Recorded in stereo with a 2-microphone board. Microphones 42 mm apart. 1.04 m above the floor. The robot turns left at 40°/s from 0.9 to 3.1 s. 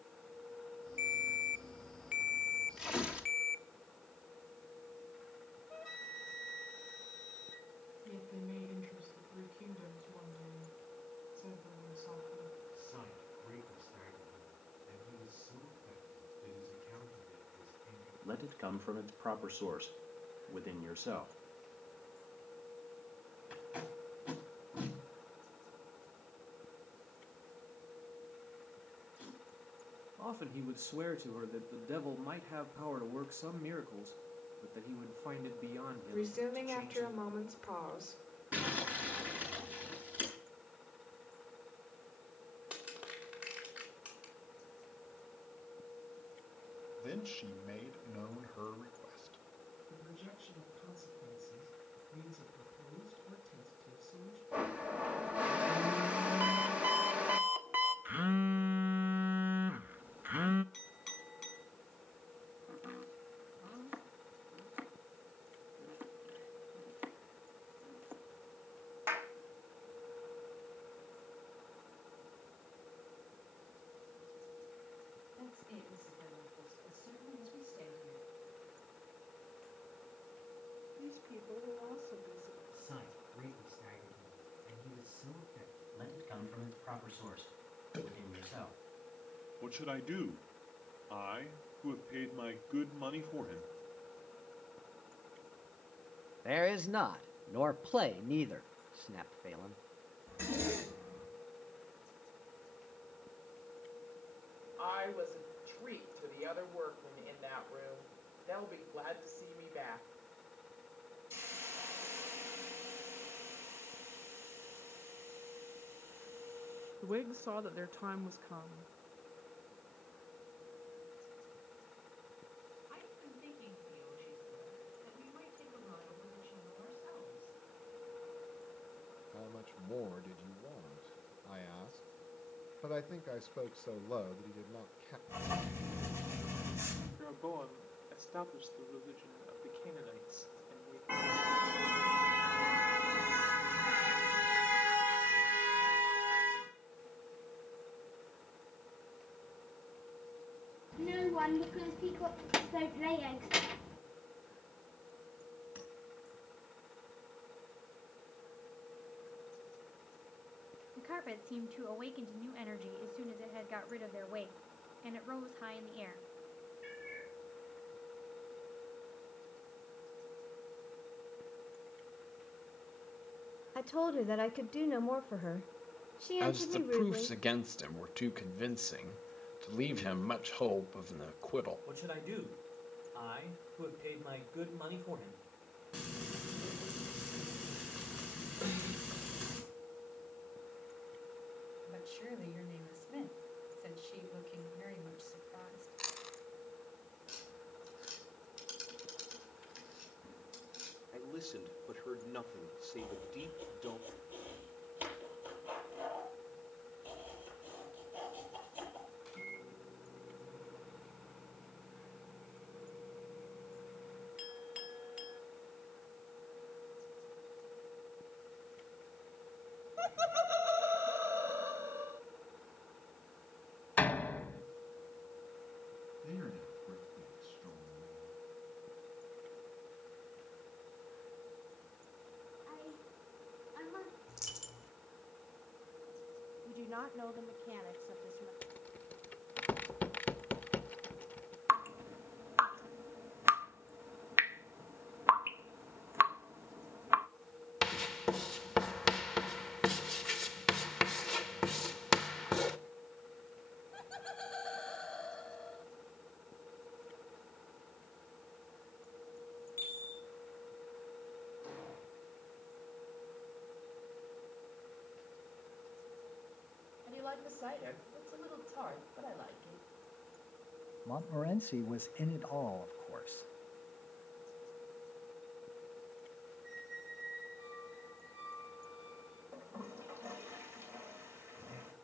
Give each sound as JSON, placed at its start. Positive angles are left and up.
{"t": 1.0, "sound": "a ringtone", "azimuth_deg": -95, "distance_m": 0.9}
{"t": 2.8, "sound": "tearing paper", "side_deg": -15, "distance_m": 1.7}
{"t": 5.7, "sound": "a flute", "side_deg": 0, "distance_m": 1.7}
{"t": 8.0, "sound": "a woman speaking", "side_deg": -25, "distance_m": 9.5}
{"t": 12.7, "sound": "a man speaking", "side_deg": -25, "distance_m": 9.5}
{"t": 18.2, "sound": "a man speaking", "side_deg": -70, "distance_m": 1.8}
{"t": 23.5, "sound": "tape being pulled", "side_deg": -30, "distance_m": 6.5}
{"t": 30.2, "sound": "a man speaking", "side_deg": -85, "distance_m": 1.2}
{"t": 36.1, "sound": "a woman speaking", "side_deg": -15, "distance_m": 3.0}
{"t": 38.5, "sound": "crumpling", "side_deg": -35, "distance_m": 8.5}
{"t": 42.7, "sound": "crushing", "side_deg": -30, "distance_m": 4.5}
{"t": 47.0, "sound": "a man speaking", "side_deg": 0, "distance_m": 1.7}
{"t": 49.9, "sound": "a man speaking", "side_deg": -5, "distance_m": 9.0}
{"t": 54.5, "sound": "a blender", "side_deg": -30, "distance_m": 1.4}
{"t": 56.4, "sound": "an alarm clock", "side_deg": -55, "distance_m": 1.1}
{"t": 58.0, "sound": "a phone buzzing", "side_deg": -45, "distance_m": 0.5}
{"t": 60.7, "sound": "a clink", "side_deg": 0, "distance_m": 5.0}
{"t": 62.7, "sound": "chopping", "side_deg": -50, "distance_m": 1.2}
{"t": 69.1, "sound": "a clap", "side_deg": -75, "distance_m": 1.7}
{"t": 75.4, "sound": "a woman speaking", "side_deg": -25, "distance_m": 8.5}
{"t": 81.0, "sound": "a woman speaking", "side_deg": -80, "distance_m": 2.5}
{"t": 82.7, "sound": "a man speaking", "side_deg": -25, "distance_m": 8.5}
{"t": 85.9, "sound": "a man speaking", "side_deg": -35, "distance_m": 9.5}
{"t": 87.9, "sound": "a splash", "side_deg": -10, "distance_m": 6.0}
{"t": 89.6, "sound": "a man speaking", "side_deg": -30, "distance_m": 1.4}
{"t": 96.5, "sound": "a man speaking", "side_deg": -30, "distance_m": 0.7}
{"t": 100.3, "sound": "a zipper", "side_deg": -65, "distance_m": 3.5}
{"t": 104.8, "sound": "a woman speaking", "side_deg": -70, "distance_m": 4.5}
{"t": 111.3, "sound": "a hiss", "side_deg": -70, "distance_m": 3.5}
{"t": 117.0, "sound": "a woman speaking", "side_deg": -65, "distance_m": 0.7}
{"t": 122.9, "sound": "a woman speaking", "side_deg": -45, "distance_m": 8.0}
{"t": 129.3, "sound": "a man speaking", "side_deg": 20, "distance_m": 0.9}
{"t": 135.3, "sound": "writing", "side_deg": -85, "distance_m": 5.5}
{"t": 137.2, "sound": "a woman speaking", "side_deg": -30, "distance_m": 1.6}
{"t": 141.1, "sound": "a car horn", "side_deg": -50, "distance_m": 5.0}
{"t": 150.9, "sound": "a child speaking", "side_deg": -20, "distance_m": 1.0}
{"t": 155.8, "sound": "tapping", "side_deg": -40, "distance_m": 5.5}
{"t": 161.0, "sound": "a woman speaking", "side_deg": -20, "distance_m": 1.1}
{"t": 166.8, "sound": "a cat meowing", "side_deg": -30, "distance_m": 5.5}
{"t": 173.8, "sound": "a woman speaking", "side_deg": 25, "distance_m": 0.8}
{"t": 176.4, "sound": "a man speaking", "side_deg": 15, "distance_m": 1.1}
{"t": 181.9, "sound": "a man speaking", "side_deg": -80, "distance_m": 3.0}
{"t": 185.9, "sound": "frying", "side_deg": -20, "distance_m": 8.5}
{"t": 188.6, "sound": "a snare drum", "side_deg": -75, "distance_m": 6.0}
{"t": 191.8, "sound": "a woman speaking", "side_deg": -10, "distance_m": 3.5}
{"t": 196.0, "sound": "chewing", "side_deg": 10, "distance_m": 2.0}
{"t": 197.3, "sound": "tapping", "side_deg": -20, "distance_m": 7.5}
{"t": 201.1, "sound": "a man speaking", "side_deg": -10, "distance_m": 1.6}
{"t": 203.0, "sound": "chopping", "side_deg": -40, "distance_m": 8.5}
{"t": 209.2, "sound": "a microwave", "side_deg": -5, "distance_m": 8.5}
{"t": 214.4, "sound": "a clink", "side_deg": -25, "distance_m": 1.7}
{"t": 220.0, "sound": "laughter", "side_deg": -75, "distance_m": 0.8}
{"t": 224.0, "sound": "a door slam", "side_deg": 40, "distance_m": 0.8}
{"t": 226.2, "sound": "a man speaking", "side_deg": -5, "distance_m": 8.5}
{"t": 232.7, "sound": "a woman speaking", "side_deg": -30, "distance_m": 8.0}
{"t": 234.3, "sound": "a dropped coin", "side_deg": -10, "distance_m": 1.0}
{"t": 236.7, "sound": "a woman speaking", "side_deg": -55, "distance_m": 1.4}
{"t": 238.6, "sound": "a rattle", "side_deg": 40, "distance_m": 0.6}
{"t": 241.7, "sound": "dripping", "side_deg": -75, "distance_m": 0.5}
{"t": 247.8, "sound": "writing", "side_deg": 5, "distance_m": 1.0}
{"t": 253.9, "sound": "laughter", "side_deg": 15, "distance_m": 1.0}
{"t": 259.8, "sound": "a chime", "side_deg": -75, "distance_m": 4.0}
{"t": 261.6, "sound": "an explosion", "side_deg": -30, "distance_m": 9.0}
{"t": 267.1, "sound": "a woman speaking", "side_deg": -50, "distance_m": 4.5}
{"t": 271.1, "sound": "a man speaking", "side_deg": 50, "distance_m": 0.7}
{"t": 276.6, "sound": "a squeak", "side_deg": -35, "distance_m": 4.5}
{"t": 279.5, "sound": "a toilet flushing", "side_deg": -80, "distance_m": 2.5}